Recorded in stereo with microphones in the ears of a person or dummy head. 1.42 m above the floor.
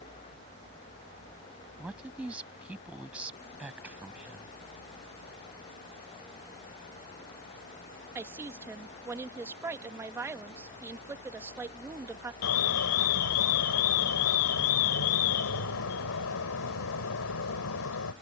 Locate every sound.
1.8 s a man speaking: 5° right (ahead or behind)
8.2 s a woman speaking: 15° right (ahead or behind)
12.4 s an alarm: 85° left